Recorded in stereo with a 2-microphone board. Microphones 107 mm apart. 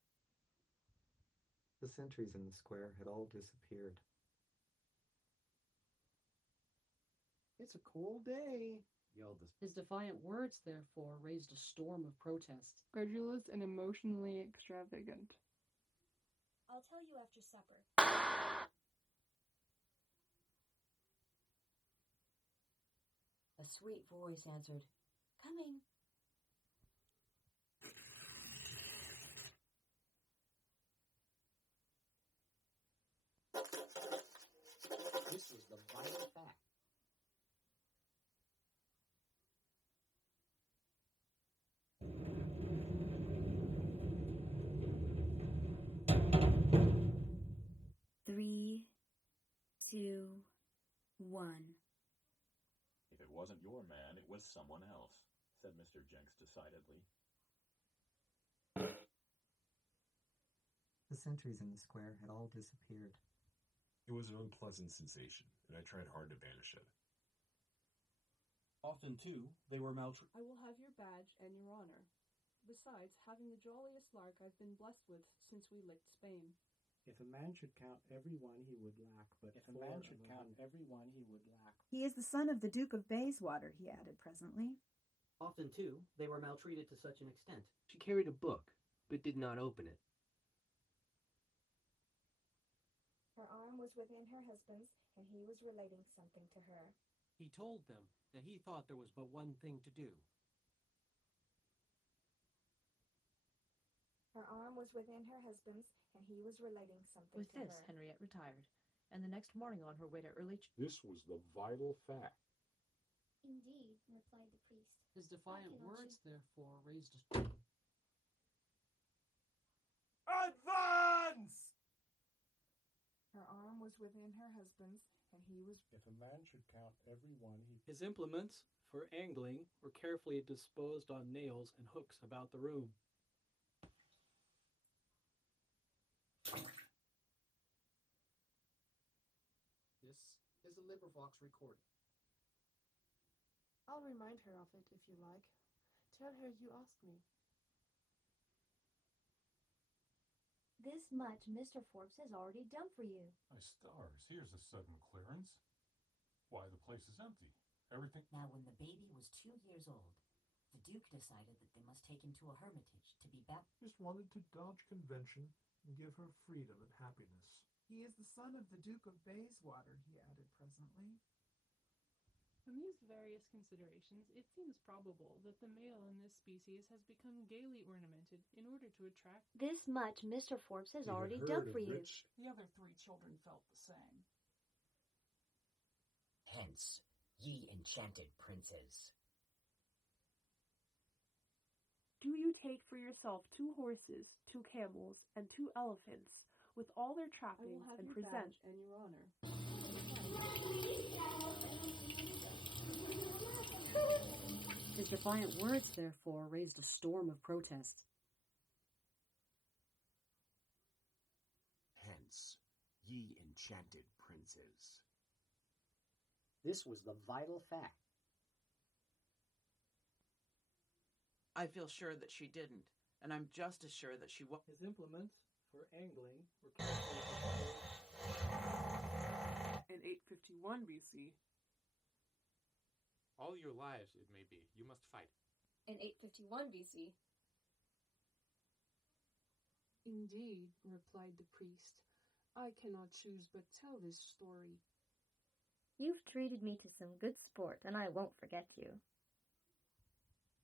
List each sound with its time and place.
1.8 s a man speaking: 15° left (ahead or behind), 1.5 m
7.6 s a man speaking: 30° right (ahead or behind), 1.1 m
9.6 s a woman speaking: 10° right (ahead or behind), 1.5 m
12.9 s a woman speaking: 15° right (ahead or behind), 0.7 m
16.7 s a woman speaking: 70° right (ahead or behind), 2 m
18.0 s a clap: 10° right (ahead or behind), 0.5 m
23.6 s a woman speaking: 55° left (ahead or behind), 1.9 m
27.8 s tearing paper: 25° left (ahead or behind), 1.5 m
33.5 s writing: 35° right (ahead or behind), 1.4 m
35.3 s a man speaking: 40° right (ahead or behind), 2 m
42.0 s a sliding door: 80° right, 1.6 m
48.2 s a woman speaking: 20° left (ahead or behind), 0.7 m
53.1 s a man speaking: 50° left (ahead or behind), 1.6 m
58.8 s a snare drum: 15° right (ahead or behind), 0.6 m
61.1 s a man speaking: 25° left (ahead or behind), 1.7 m
64.1 s a man speaking: 25° left (ahead or behind), 1.8 m
68.8 s a man speaking: 70° right (ahead or behind), 2.5 m
70.3 s a woman speaking: 50° left (ahead or behind), 1.5 m
77.1 s a man speaking: 25° right (ahead or behind), 1.1 m
79.5 s a man speaking: 60° left (ahead or behind), 1.8 m
81.9 s a woman speaking: 25° left (ahead or behind), 0.7 m
85.4 s a man speaking: 60° right (ahead or behind), 1.4 m
87.9 s a man speaking: 10° left (ahead or behind), 0.8 m
93.4 s a woman speaking: 70° right (ahead or behind), 2 m
97.4 s a man speaking: 5° right (ahead or behind), 0.8 m
104.3 s a woman speaking: 50° right (ahead or behind), 2 m
107.3 s a woman speaking: 5° left (ahead or behind), 1.1 m
110.8 s a man speaking: 40° left (ahead or behind), 1.3 m
113.4 s a woman speaking: 55° right (ahead or behind), 3 m
115.2 s a woman speaking: 40° right (ahead or behind), 1.3 m
117.3 s a door slam: 65° left (ahead or behind), 1.8 m
120.3 s a shout: 25° left (ahead or behind), 1.0 m
123.3 s a woman speaking: 45° left (ahead or behind), 2 m
125.9 s a man speaking: 50° left (ahead or behind), 2.5 m
127.9 s a man speaking: centre (ahead or behind), 0.8 m
133.8 s a splash: 65° right (ahead or behind), 1.8 m
140.0 s a man speaking: 50° left (ahead or behind), 1.9 m
143.9 s a woman speaking: 35° left (ahead or behind), 1.1 m
150.8 s a woman speaking: 25° right (ahead or behind), 1.5 m
153.5 s a man speaking: 50° right (ahead or behind), 2.5 m
158.3 s a man speaking: 45° left (ahead or behind), 2.5 m
163.8 s a man speaking: 40° left (ahead or behind), 1.7 m
167.9 s a woman speaking: 45° left (ahead or behind), 2.5 m
172.7 s a woman speaking: 5° right (ahead or behind), 0.9 m
179.6 s a woman speaking: 10° right (ahead or behind), 0.8 m
181.1 s a man speaking: 55° right (ahead or behind), 1.5 m
182.4 s a woman speaking: 45° right (ahead or behind), 2.5 m
186.5 s a woman speaking: 45° right (ahead or behind), 2.5 m
192.2 s a woman speaking: 15° left (ahead or behind), 0.7 m
197.6 s a woman speaking: 50° right (ahead or behind), 1.1 m
199.4 s a running tap: 50° left (ahead or behind), 0.7 m
205.0 s a woman speaking: 20° right (ahead or behind), 0.7 m
212.0 s a woman speaking: 35° left (ahead or behind), 0.8 m
216.6 s a man speaking: 35° left (ahead or behind), 1.2 m
221.6 s a woman speaking: centre (ahead or behind), 1.1 m
224.7 s a man speaking: 30° left (ahead or behind), 1.1 m
226.8 s snoring: 5° right (ahead or behind), 1.7 m
229.9 s a woman speaking: 15° right (ahead or behind), 0.8 m
233.4 s a man speaking: centre (ahead or behind), 0.9 m
235.9 s a woman speaking: 55° right (ahead or behind), 2.5 m
240.1 s a woman speaking: 40° right (ahead or behind), 1.3 m
246.0 s a woman speaking: 15° right (ahead or behind), 0.7 m